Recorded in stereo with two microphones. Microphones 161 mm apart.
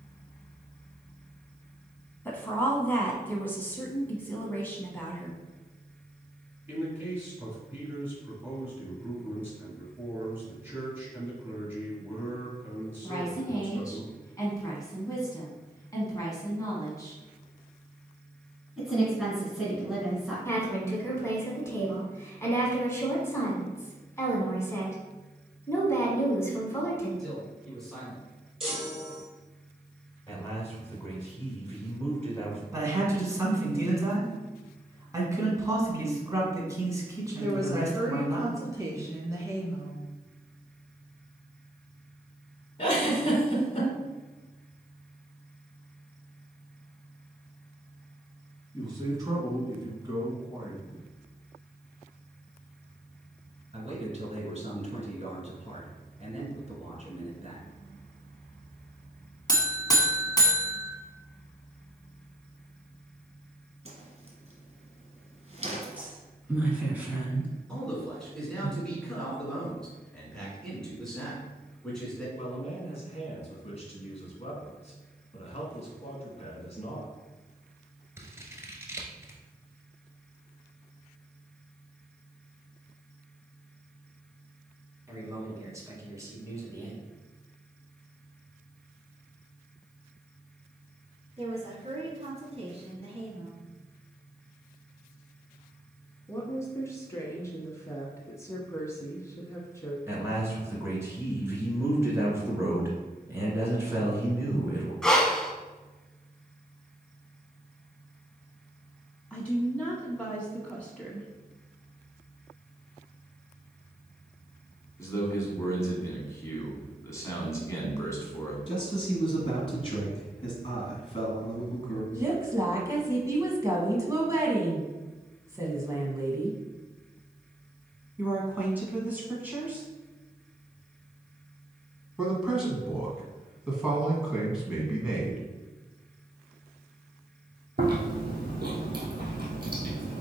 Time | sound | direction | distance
2.2 | a woman speaking | 10° left (ahead or behind) | 1.0 m
6.7 | a man speaking | 10° right (ahead or behind) | 1.6 m
13.0 | a woman speaking | 20° left (ahead or behind) | 1.1 m
18.8 | a woman speaking | 5° right (ahead or behind) | 2.0 m
20.4 | a woman speaking | 15° left (ahead or behind) | 1.4 m
27.2 | a man speaking | centre (ahead or behind) | 1.7 m
28.6 | a chime | 40° right (ahead or behind) | 2 m
30.3 | a man speaking | 15° left (ahead or behind) | 1.5 m
32.7 | a man speaking | 20° right (ahead or behind) | 1.5 m
37.4 | a woman speaking | 20° right (ahead or behind) | 1.5 m
42.8 | a giggle | 35° left (ahead or behind) | 1.3 m
48.7 | a man speaking | 25° right (ahead or behind) | 1.8 m
53.7 | a man speaking | 45° right (ahead or behind) | 1.7 m
59.5 | a buzzer | 25° left (ahead or behind) | 0.9 m
63.9 | a whoosh | 45° right (ahead or behind) | 1.4 m
66.0 | a woman speaking | 10° right (ahead or behind) | 1.3 m
67.7 | a man speaking | 5° left (ahead or behind) | 1.6 m
72.4 | a man speaking | 40° left (ahead or behind) | 1.6 m
78.2 | scissors | 15° right (ahead or behind) | 1.0 m
85.1 | a man speaking | 20° right (ahead or behind) | 1.3 m
91.4 | a woman speaking | 40° right (ahead or behind) | 1.5 m
96.3 | a woman speaking | 20° left (ahead or behind) | 1.2 m
100.1 | a man speaking | 15° right (ahead or behind) | 1.7 m
105.0 | breathing | 5° left (ahead or behind) | 0.6 m
109.3 | a woman speaking | 5° left (ahead or behind) | 1.0 m
115.0 | a man speaking | 20° left (ahead or behind) | 1.2 m
118.7 | a man speaking | 35° left (ahead or behind) | 1.8 m
122.1 | a woman speaking | 20° right (ahead or behind) | 1.0 m
128.2 | a woman speaking | 10° right (ahead or behind) | 1.1 m
132.2 | a man speaking | 5° right (ahead or behind) | 1.3 m
137.8 | chewing | 80° right | 1.6 m